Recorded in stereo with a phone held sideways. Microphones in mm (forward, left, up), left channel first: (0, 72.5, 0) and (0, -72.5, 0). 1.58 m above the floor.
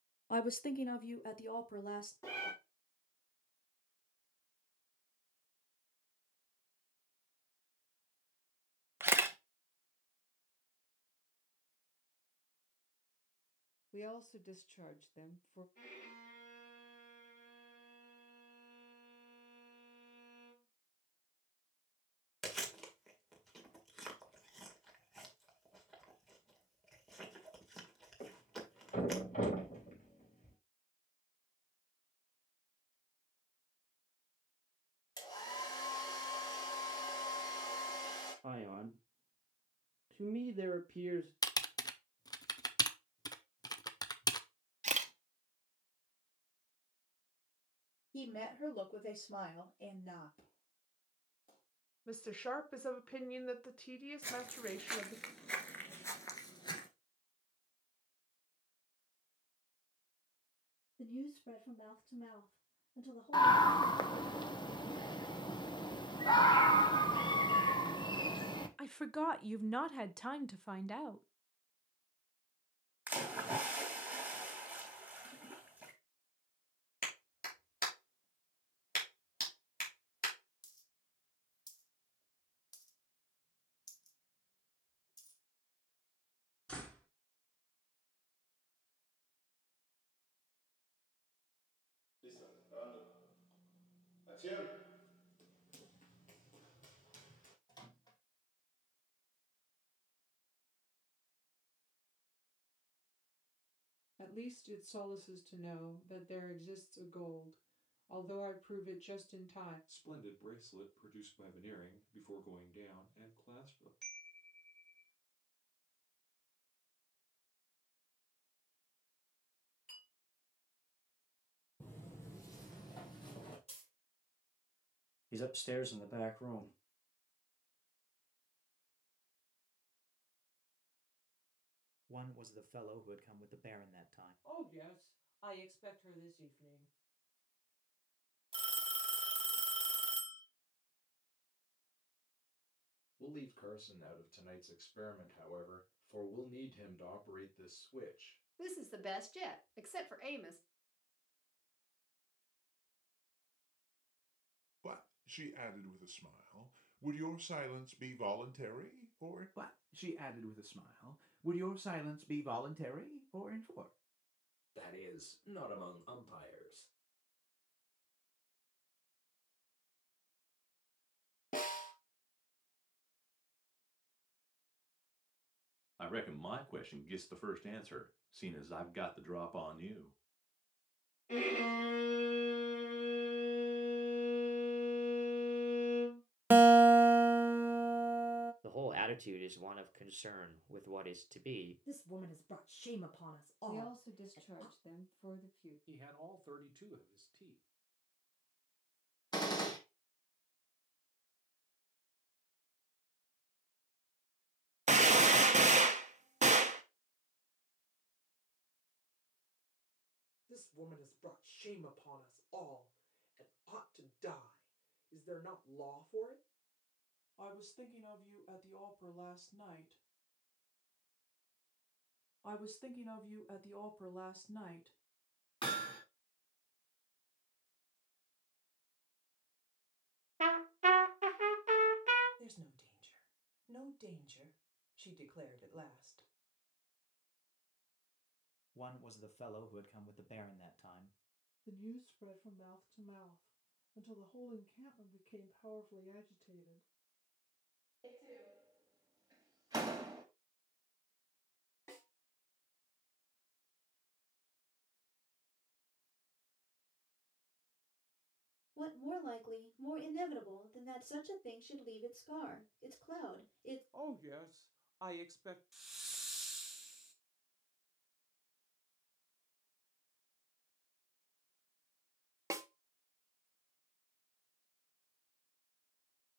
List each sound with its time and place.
0.3 s a woman speaking: 75° left (ahead or behind), 0.5 m; by 2.1 s 80° left, 1.5 m
2.2 s a cat meowing: 20° left (ahead or behind), 2.5 m
9.0 s a camera shutter: 15° right (ahead or behind), 0.8 m
13.9 s a woman speaking: 60° left (ahead or behind), 0.8 m
15.8 s a violin: 70° left (ahead or behind), 4 m
22.4 s chewing: centre (ahead or behind), 2.0 m
28.2 s a thud: 65° left (ahead or behind), 3.5 m
35.2 s a hair dryer: 25° left (ahead or behind), 2.5 m
38.4 s a man speaking: 50° right (ahead or behind), 0.6 m
41.4 s typing on a keyboard: 25° left (ahead or behind), 0.5 m
44.8 s a camera shutter: 55° right (ahead or behind), 0.8 m
48.1 s a woman speaking: 75° left (ahead or behind), 4 m
50.4 s an explosion: 70° left (ahead or behind), 3.5 m
52.1 s a woman speaking: 5° left (ahead or behind), 1.2 m
54.2 s footsteps: 15° right (ahead or behind), 1.9 m; by 56.9 s 35° left (ahead or behind), 1.8 m
61.0 s a woman speaking: 65° left (ahead or behind), 2.5 m
63.3 s a scream: 30° left (ahead or behind), 1.0 m
68.8 s a woman speaking: 5° left (ahead or behind), 0.6 m
73.1 s a splash: 10° right (ahead or behind), 2.5 m
77.0 s a clap: 80° left, 2.5 m
80.6 s a dropped coin: 25° left (ahead or behind), 1.5 m
86.7 s a door slam: 5° left (ahead or behind), 2 m
92.2 s running footsteps: 30° left (ahead or behind), 3 m; by 97.5 s 65° left (ahead or behind), 3.5 m
97.7 s a microwave: 30° left (ahead or behind), 2 m
104.2 s a woman speaking: 55° left (ahead or behind), 2.5 m
109.9 s a man speaking: 55° left (ahead or behind), 3.5 m
114.0 s a chime: 5° left (ahead or behind), 2 m
119.9 s a clink: 65° left (ahead or behind), 4 m
121.8 s footsteps: 15° left (ahead or behind), 2 m; by 123.6 s 35° left (ahead or behind), 3 m
123.7 s a dropped coin: 45° left (ahead or behind), 2.5 m
125.3 s a man speaking: 20° left (ahead or behind), 2.0 m
132.1 s a man speaking: 75° right (ahead or behind), 0.9 m
134.4 s a woman speaking: 40° left (ahead or behind), 3.5 m
138.5 s a phone ringing: 40° right (ahead or behind), 1.8 m
143.2 s a man speaking: 80° left, 3.5 m
148.6 s a woman speaking: 5° right (ahead or behind), 2 m
154.8 s a man speaking: 65° right (ahead or behind), 1.2 m
159.6 s a man speaking: 10° right (ahead or behind), 0.9 m
164.8 s a man speaking: 45° left (ahead or behind), 4 m
171.5 s a snare drum: 65° left (ahead or behind), 1.2 m
176.0 s a man speaking: 5° left (ahead or behind), 1.8 m
181.3 s a violin: 55° left (ahead or behind), 2.5 m
186.5 s a guitar: 15° right (ahead or behind), 0.6 m
188.6 s a man speaking: 60° right (ahead or behind), 0.9 m
191.9 s a woman speaking: 50° left (ahead or behind), 1.2 m
193.7 s a woman speaking: 35° left (ahead or behind), 1.9 m
195.9 s a man speaking: 30° right (ahead or behind), 1.8 m
199.3 s a gunshot: 30° left (ahead or behind), 1.9 m
204.9 s a gunshot: 55° right (ahead or behind), 0.8 m
210.5 s a woman speaking: 90° left, 4.5 m
217.4 s a woman speaking: 50° left (ahead or behind), 3 m
222.4 s a woman speaking: 10° left (ahead or behind), 1.9 m
225.6 s hammering: 35° left (ahead or behind), 4 m
230.4 s a trumpet: 55° right (ahead or behind), 1.1 m
232.4 s a woman speaking: 35° right (ahead or behind), 2.5 m
238.8 s a man speaking: 50° left (ahead or behind), 1.4 m
241.7 s a woman speaking: 60° left (ahead or behind), 2.5 m
248.0 s a door slam: 25° right (ahead or behind), 1.6 m
251.9 s a snare drum: 20° left (ahead or behind), 3 m
258.8 s a woman speaking: 75° left (ahead or behind), 4.5 m
263.9 s a woman speaking: 25° right (ahead or behind), 1.0 m
265.7 s a hiss: 5° right (ahead or behind), 1.1 m
272.5 s a snare drum: 20° right (ahead or behind), 0.7 m